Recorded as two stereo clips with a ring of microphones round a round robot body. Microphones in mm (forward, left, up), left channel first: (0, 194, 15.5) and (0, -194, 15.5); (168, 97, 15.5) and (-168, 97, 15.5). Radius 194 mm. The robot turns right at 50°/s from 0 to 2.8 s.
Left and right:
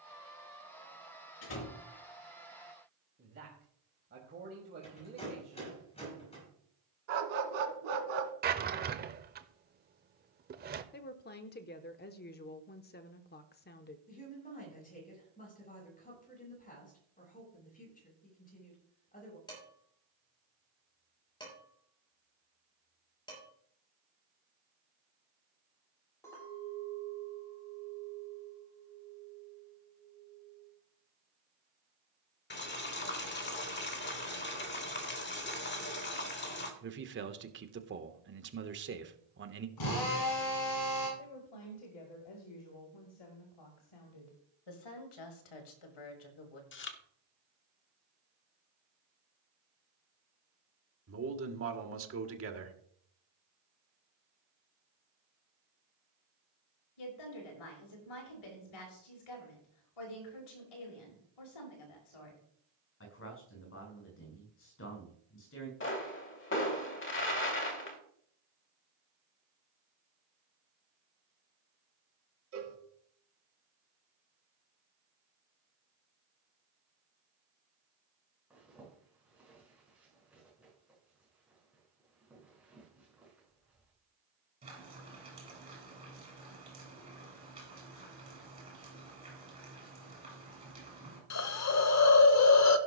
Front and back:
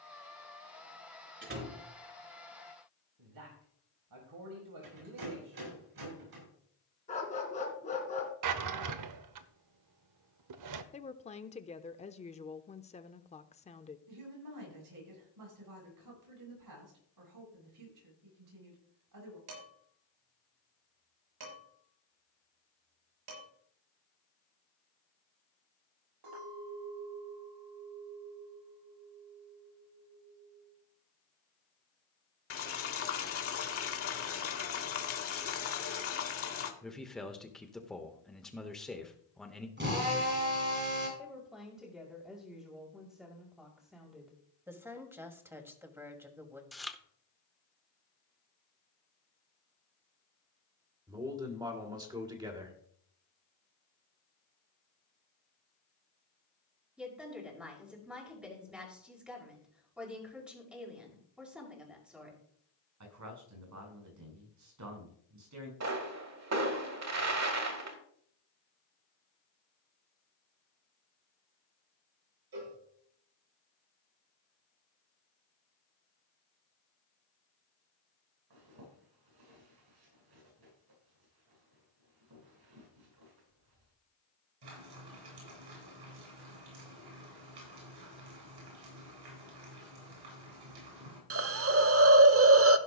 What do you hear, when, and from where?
1.4 s a door slam: 125° left, 4 m; by 1.7 s 140° left, 4 m
3.2 s a man speaking: 155° right, 2.5 m
4.8 s a rattle: 165° left, 7 m
7.1 s a dog barking: 75° right, 1.7 m
8.4 s a drawer: 155° right, 0.7 m
10.9 s a woman speaking: 50° left, 0.8 m
14.1 s a woman speaking: 160° left, 7 m
19.5 s dishes clattering: 170° left, 7 m
26.2 s a clink: 175° left, 8.5 m
32.5 s boiling: 35° left, 2.0 m
36.8 s a man speaking: 85° right, 1.0 m
39.8 s a drill: 125° left, 7.5 m
41.2 s a woman speaking: 90° left, 2.5 m
44.7 s a woman speaking: 100° left, 2 m
46.7 s chewing: 90° left, 0.9 m
51.1 s a man speaking: 110° right, 1.6 m
57.0 s a woman speaking: 95° left, 6 m
63.0 s a man speaking: 145° left, 5.5 m
65.8 s a pop: 145° left, 2.5 m
72.5 s a cowbell: 145° right, 3 m
78.5 s a zipper: 175° right, 6.5 m
84.6 s frying: 165° right, 8 m
91.3 s a hiss: 135° left, 1.0 m